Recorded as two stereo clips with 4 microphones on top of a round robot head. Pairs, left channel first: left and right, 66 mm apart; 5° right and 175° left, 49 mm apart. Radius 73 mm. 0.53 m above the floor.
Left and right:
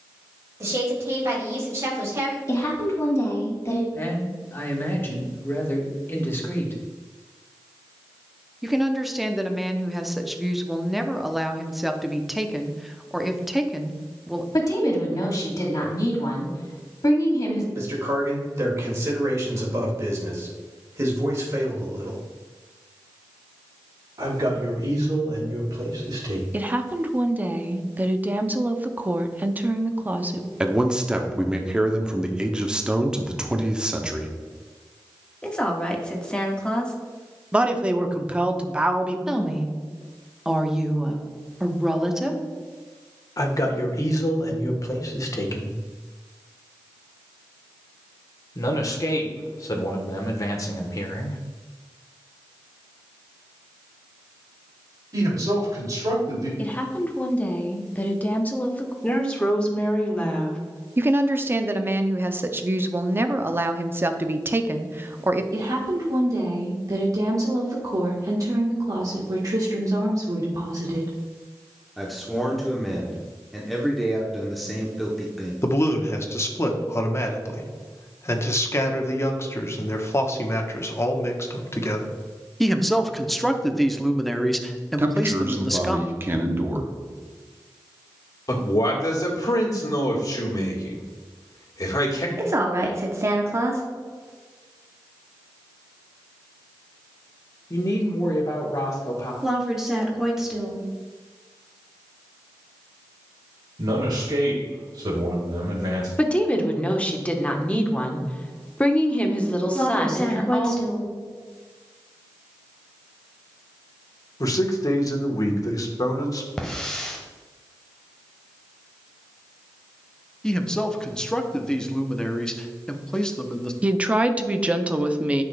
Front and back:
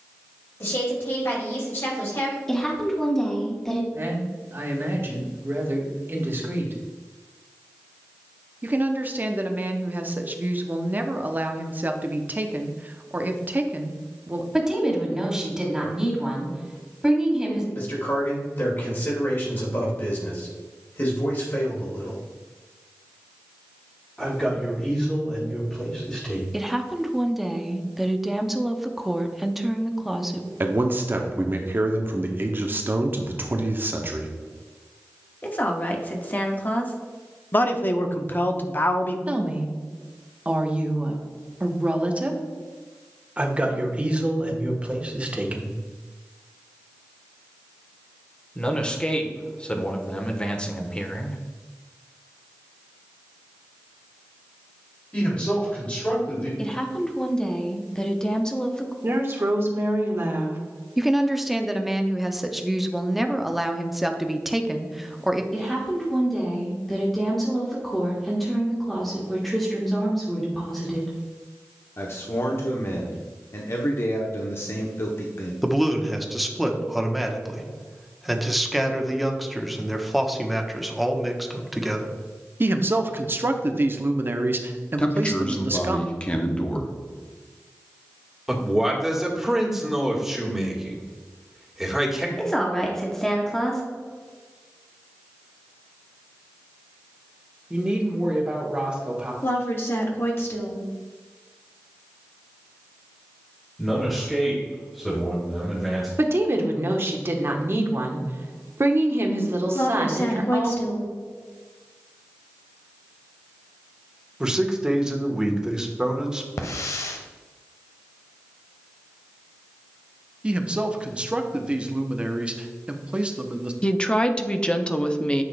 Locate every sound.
0.6 s a woman speaking: 40° right, 2.5 m
2.5 s a woman speaking: 75° left, 1.6 m
3.9 s a man speaking: 145° left, 2 m
8.6 s a woman speaking: 175° right, 0.9 m
14.5 s a woman speaking: 100° left, 2 m
17.8 s a man speaking: 45° right, 2.5 m
24.2 s a man speaking: 80° right, 3.5 m
26.5 s a woman speaking: 100° right, 0.8 m
30.6 s a man speaking: 160° right, 0.9 m
35.4 s a woman speaking: 25° left, 1.6 m
37.5 s a man speaking: 25° right, 0.9 m
39.3 s a woman speaking: 165° right, 1.2 m
43.4 s a man speaking: 115° left, 1.5 m
48.5 s a man speaking: 65° left, 1.5 m
55.1 s a man speaking: 65° right, 3 m
56.6 s a woman speaking: 55° left, 1.0 m
59.0 s a woman speaking: 160° left, 1.7 m
61.0 s a woman speaking: 100° right, 0.7 m
65.5 s a woman speaking: 90° right, 1.5 m
72.0 s a man speaking: straight ahead, 1.1 m
75.6 s a man speaking: 90° left, 1.2 m
82.6 s a man speaking: straight behind, 0.9 m
85.0 s a man speaking: 55° right, 1.1 m
88.5 s a man speaking: 95° left, 1.9 m
92.4 s a woman speaking: 80° right, 1.0 m
97.7 s a woman speaking: 115° left, 1.5 m
99.4 s a woman speaking: 5° right, 2 m
103.8 s a man speaking: 95° right, 2 m
106.2 s a woman speaking: 160° left, 1.4 m
109.7 s a woman speaking: 15° left, 1.9 m
114.4 s a man speaking: 105° left, 1.5 m
116.6 s a hiss: 10° left, 0.9 m
120.4 s a man speaking: 155° left, 0.9 m
123.8 s a woman speaking: 45° right, 0.7 m